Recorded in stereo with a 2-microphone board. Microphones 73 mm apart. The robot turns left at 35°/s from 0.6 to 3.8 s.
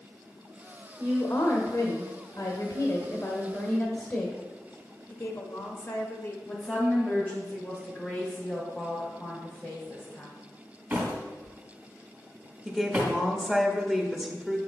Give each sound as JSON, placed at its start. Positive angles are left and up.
{"t": 1.0, "sound": "a woman speaking", "azimuth_deg": 150, "distance_m": 1.3}
{"t": 5.1, "sound": "a woman speaking", "side_deg": 40, "distance_m": 1.1}
{"t": 6.5, "sound": "a woman speaking", "side_deg": 25, "distance_m": 1.9}
{"t": 10.9, "sound": "a door slam", "side_deg": -25, "distance_m": 3.0}
{"t": 12.7, "sound": "a woman speaking", "side_deg": 0, "distance_m": 1.2}